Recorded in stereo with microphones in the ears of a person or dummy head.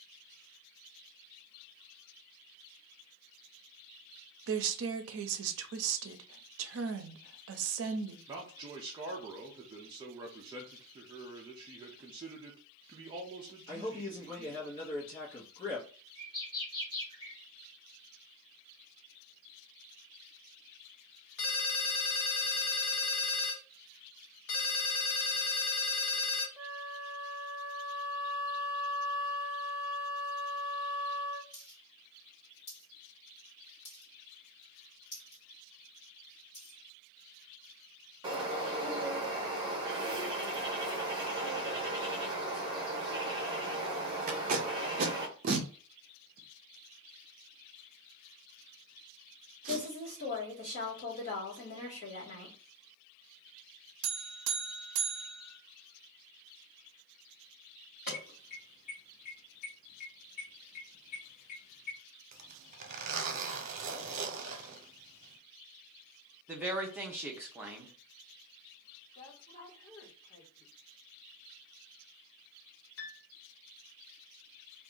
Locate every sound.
4.5 s a woman speaking: 70° right (ahead or behind), 0.6 m
8.3 s a man speaking: 25° right (ahead or behind), 0.5 m
13.7 s a man speaking: 30° left (ahead or behind), 1.1 m
16.1 s a bird: 15° left (ahead or behind), 2.0 m
21.4 s a ringtone: 55° left (ahead or behind), 1.4 m
26.6 s a flute: 20° right (ahead or behind), 0.7 m
31.5 s a dropped coin: 30° left (ahead or behind), 2.0 m
38.2 s a bird: 30° right (ahead or behind), 0.9 m
44.3 s tape being pulled: 50° right (ahead or behind), 0.6 m
49.7 s a woman speaking: 30° left (ahead or behind), 1.6 m
54.0 s a buzzer: 70° right (ahead or behind), 0.6 m
58.1 s an alarm: 35° left (ahead or behind), 1.9 m
62.3 s a zipper: 45° right (ahead or behind), 0.8 m
66.5 s a woman speaking: 20° right (ahead or behind), 0.7 m
69.2 s a woman speaking: 10° left (ahead or behind), 1.5 m
73.0 s a piano: 60° left (ahead or behind), 1.3 m